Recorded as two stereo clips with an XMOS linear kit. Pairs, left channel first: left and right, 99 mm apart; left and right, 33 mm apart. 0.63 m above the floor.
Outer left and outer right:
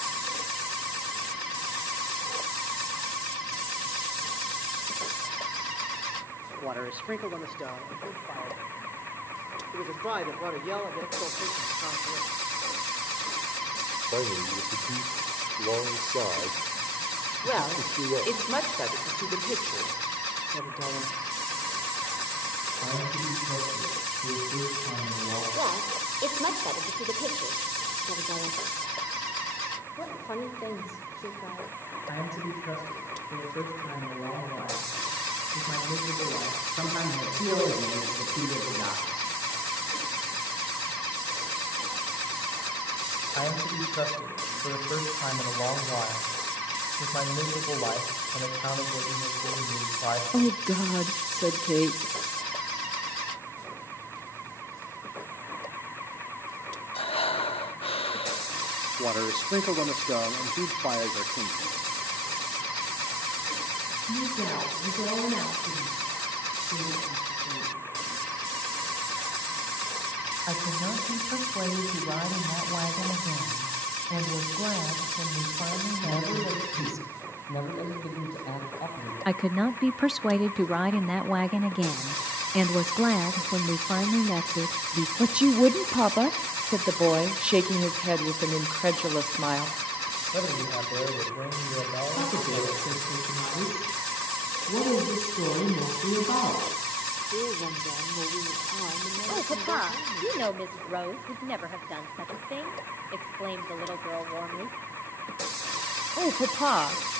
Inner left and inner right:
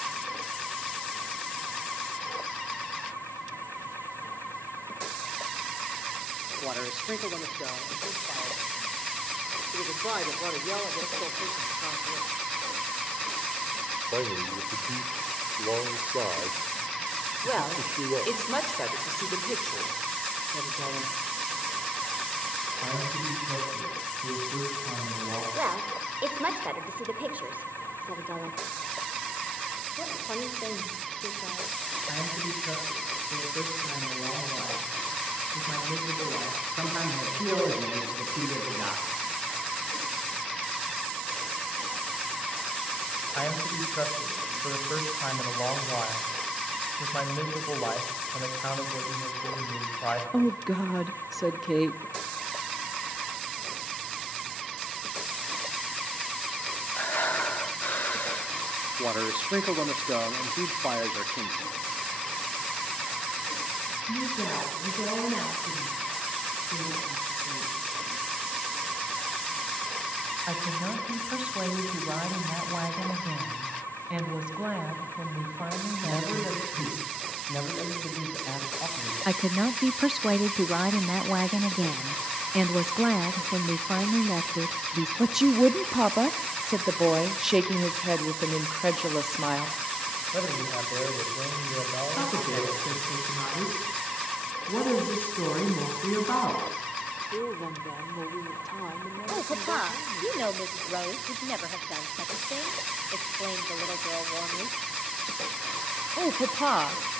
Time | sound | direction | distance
6.6 | a man speaking | 40° right (ahead or behind) | 1.1 m
9.7 | a man speaking | 15° right (ahead or behind) | 2.5 m
14.1 | a man speaking | 50° right (ahead or behind) | 1.7 m
17.4 | a woman speaking | 10° left (ahead or behind) | 2.5 m
22.8 | a man speaking | 60° right (ahead or behind) | 6 m
25.5 | a woman speaking | 55° right (ahead or behind) | 2.5 m
30.0 | a woman speaking | 30° left (ahead or behind) | 3 m
32.1 | a man speaking | 30° left (ahead or behind) | 8.5 m
36.8 | a man speaking | 35° right (ahead or behind) | 6 m
43.4 | a man speaking | 40° left (ahead or behind) | 3.5 m
50.3 | a woman speaking | centre (ahead or behind) | 0.7 m
56.9 | breathing | 75° left (ahead or behind) | 0.6 m
59.0 | a man speaking | 40° right (ahead or behind) | 1.0 m
64.1 | a woman speaking | 15° left (ahead or behind) | 9 m
70.5 | a woman speaking | 30° right (ahead or behind) | 3.5 m
76.0 | a man speaking | 65° left (ahead or behind) | 4 m
79.2 | a woman speaking | 5° right (ahead or behind) | 0.7 m
85.2 | a woman speaking | 10° right (ahead or behind) | 0.7 m
90.3 | a man speaking | 40° left (ahead or behind) | 3 m
92.2 | a woman speaking | 75° left (ahead or behind) | 7 m
97.3 | a woman speaking | 10° right (ahead or behind) | 1.5 m
99.3 | a woman speaking | 20° right (ahead or behind) | 1.0 m
106.2 | a woman speaking | centre (ahead or behind) | 0.9 m